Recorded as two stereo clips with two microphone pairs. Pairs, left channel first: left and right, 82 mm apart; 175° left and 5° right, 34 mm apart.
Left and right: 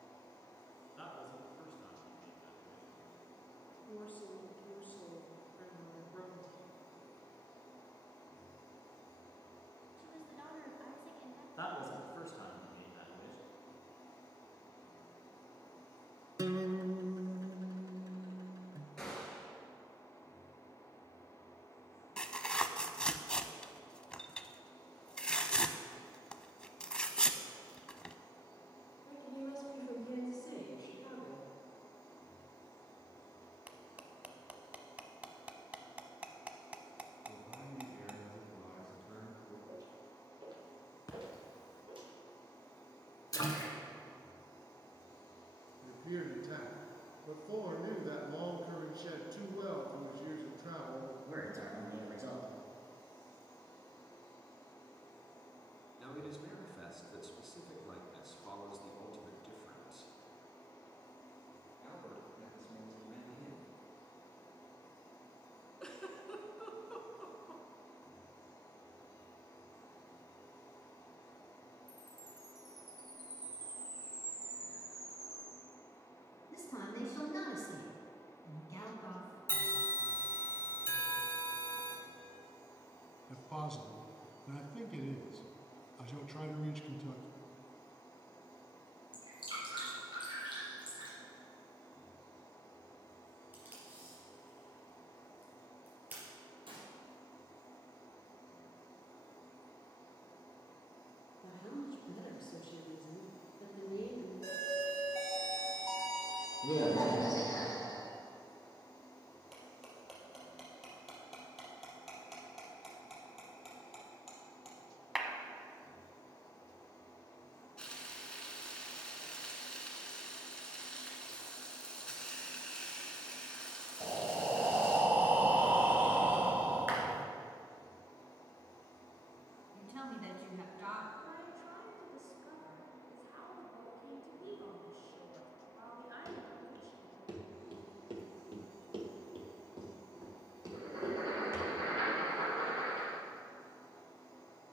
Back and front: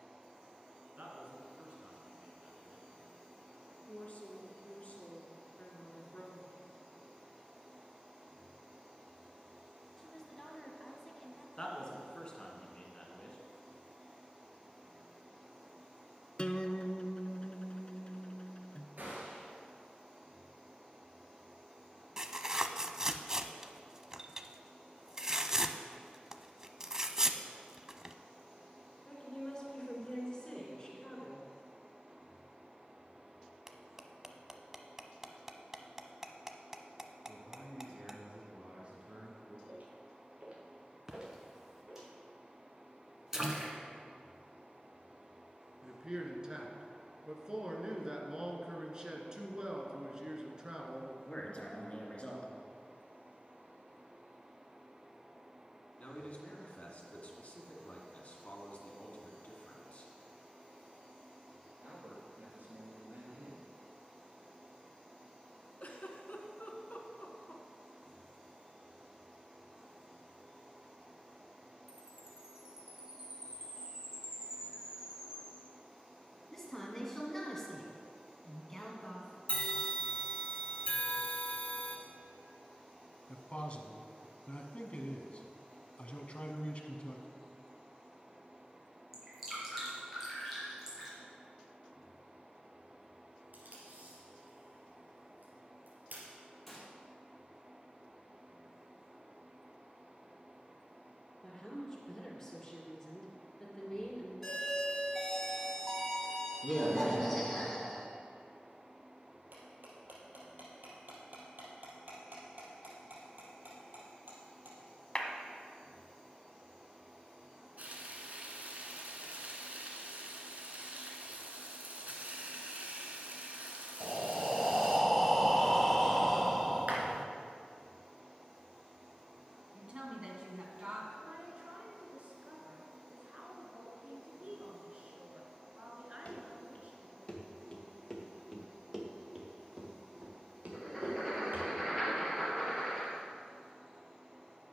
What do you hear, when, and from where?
1.0 s a man speaking: straight ahead, 2.5 m; by 2.9 s 35° left, 2.5 m
3.9 s a woman speaking: 155° left, 2 m
10.0 s a woman speaking: 125° right, 1.5 m
11.6 s a man speaking: 125° left, 2 m
16.4 s a guitar: 125° right, 0.6 m
19.0 s a gunshot: 10° left, 3 m
22.2 s tearing paper: 30° left, 0.6 m
29.1 s a woman speaking: 115° left, 3 m
33.7 s cutlery clinking: 50° right, 0.7 m
37.3 s a man speaking: 10° left, 1.7 m
39.7 s footsteps: 40° right, 3 m; by 42.1 s 80° right, 4 m
41.1 s a splash: 65° left, 1.6 m
45.8 s a man speaking: 65° right, 2.0 m
51.2 s a man speaking: 135° right, 2.5 m
56.0 s a man speaking: 175° right, 2 m
61.8 s a man speaking: 10° left, 3.5 m
65.8 s a giggle: 170° left, 1.4 m
71.9 s a chime: 70° right, 2.5 m
76.5 s a woman speaking: 105° left, 1.8 m
79.5 s a bell: 140° left, 2 m
83.3 s a man speaking: 175° left, 1.2 m
89.1 s dripping: 85° right, 4.5 m
93.5 s tape being pulled: 20° right, 3.5 m
96.7 s a gunshot: 100° right, 3.5 m
101.4 s a woman speaking: 105° left, 2.5 m
104.4 s a doorbell: 95° left, 2.5 m
109.5 s cutlery clinking: straight ahead, 3.5 m
115.2 s a clap: 165° right, 1.3 m
117.8 s frying: 15° left, 1.5 m
124.0 s breathing: 90° right, 1.1 m
126.9 s a clap: 30° right, 2.5 m
129.7 s a woman speaking: 30° right, 1.8 m
131.2 s a woman speaking: 45° right, 2.5 m
136.2 s running footsteps: 135° right, 3.5 m; by 141.7 s 30° right, 3.5 m
140.7 s writing: 90° right, 4 m